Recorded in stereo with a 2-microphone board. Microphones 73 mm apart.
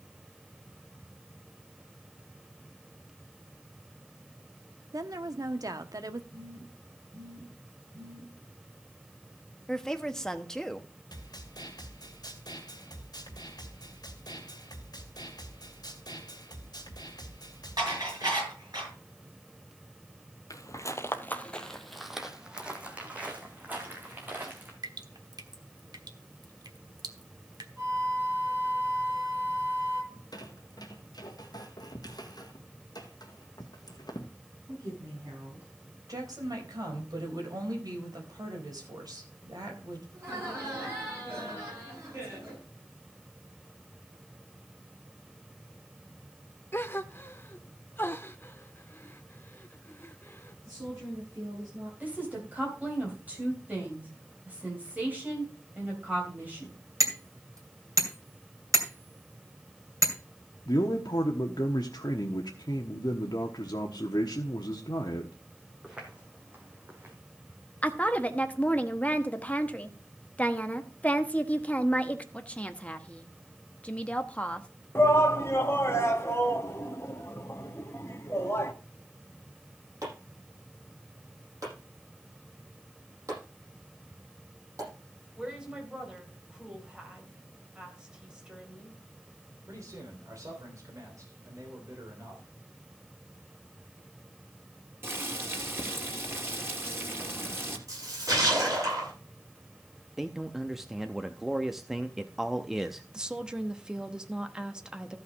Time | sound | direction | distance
4.9 | a woman speaking | 55° right (ahead or behind) | 1.0 m
6.3 | a phone buzzing | 55° right (ahead or behind) | 5 m
9.7 | a woman speaking | 5° left (ahead or behind) | 1.1 m
11.1 | a snare drum | 70° left (ahead or behind) | 2.5 m
17.8 | dishes clattering | 60° right (ahead or behind) | 6.5 m
20.5 | footsteps | 50° left (ahead or behind) | 1.1 m
24.8 | dripping | 65° right (ahead or behind) | 1.3 m
27.8 | a flute | 45° right (ahead or behind) | 9.5 m
30.1 | a squeak | 65° left (ahead or behind) | 1.8 m
34.7 | a woman speaking | 40° right (ahead or behind) | 5 m
36.1 | a woman speaking | 60° right (ahead or behind) | 4 m
40.1 | laughter | 35° right (ahead or behind) | 9 m
46.7 | a gasp | 30° left (ahead or behind) | 0.8 m
50.6 | a woman speaking | 40° right (ahead or behind) | 9.5 m
52.0 | a woman speaking | 20° right (ahead or behind) | 3 m
57.0 | hammering | 50° right (ahead or behind) | 2.5 m
60.7 | a man speaking | 65° left (ahead or behind) | 1.1 m
65.8 | footsteps | 15° right (ahead or behind) | 3 m
67.8 | a woman speaking | 20° left (ahead or behind) | 1.0 m
72.3 | a woman speaking | 15° left (ahead or behind) | 0.9 m
75.0 | a shout | 35° left (ahead or behind) | 1.4 m
80.0 | chopping | 45° right (ahead or behind) | 8 m
85.4 | a woman speaking | 15° right (ahead or behind) | 3.5 m
89.7 | a man speaking | 50° right (ahead or behind) | 3.5 m
95.0 | boiling | 30° right (ahead or behind) | 2.5 m
97.9 | a splash | 50° right (ahead or behind) | 7 m
100.2 | a man speaking | 5° right (ahead or behind) | 0.6 m
103.1 | a woman speaking | 10° right (ahead or behind) | 0.9 m